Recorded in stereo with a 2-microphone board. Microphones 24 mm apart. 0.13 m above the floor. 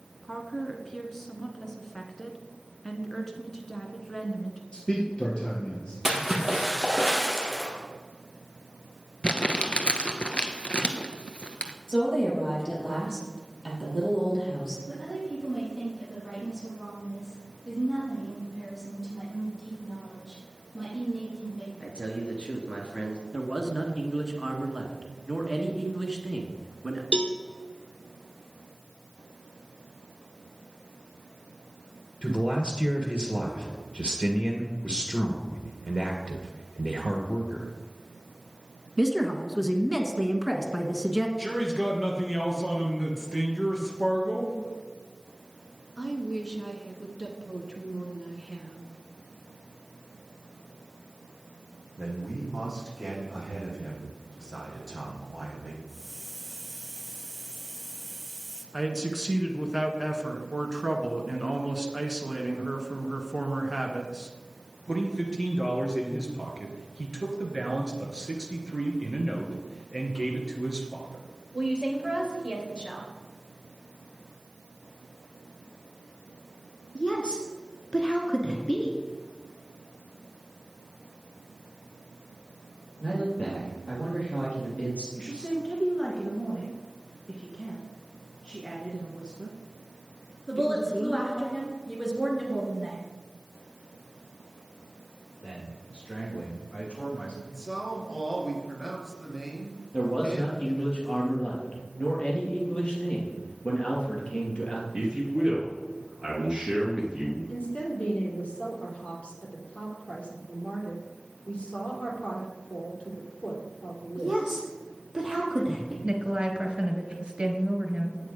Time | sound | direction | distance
0.2 | a woman speaking | 20° left (ahead or behind) | 1.2 m
4.7 | a man speaking | 35° left (ahead or behind) | 2.5 m
6.0 | a splash | 5° right (ahead or behind) | 3 m
9.2 | crumpling | 55° left (ahead or behind) | 1.0 m
11.9 | a woman speaking | 5° right (ahead or behind) | 4 m
14.9 | a woman speaking | 10° right (ahead or behind) | 4.5 m
21.8 | a man speaking | 45° left (ahead or behind) | 2.5 m
23.3 | a man speaking | 25° right (ahead or behind) | 1.6 m
27.1 | a cowbell | 60° left (ahead or behind) | 0.9 m
32.2 | a man speaking | 45° right (ahead or behind) | 1.5 m
39.0 | a woman speaking | 20° right (ahead or behind) | 1.2 m
41.4 | a man speaking | 5° right (ahead or behind) | 2.5 m
46.0 | a woman speaking | 25° left (ahead or behind) | 1.6 m
52.0 | a man speaking | 10° left (ahead or behind) | 4.5 m
55.9 | a hiss | 20° left (ahead or behind) | 1.8 m
58.7 | a man speaking | 15° right (ahead or behind) | 1.6 m
64.9 | a man speaking | 30° left (ahead or behind) | 2.5 m
71.5 | a woman speaking | 40° right (ahead or behind) | 2.5 m
77.0 | a woman speaking | 40° left (ahead or behind) | 1.7 m
83.0 | a man speaking | 50° left (ahead or behind) | 4 m
85.2 | a woman speaking | 40° left (ahead or behind) | 1.5 m
90.5 | a woman speaking | centre (ahead or behind) | 2.5 m
95.4 | a man speaking | 50° left (ahead or behind) | 5.5 m
97.4 | a man speaking | centre (ahead or behind) | 2.5 m
99.9 | a man speaking | 50° left (ahead or behind) | 3.5 m
104.9 | a man speaking | 15° right (ahead or behind) | 2 m
107.5 | a woman speaking | 65° left (ahead or behind) | 3.5 m
114.2 | a woman speaking | 15° right (ahead or behind) | 4.5 m
116.0 | a woman speaking | 50° right (ahead or behind) | 1.9 m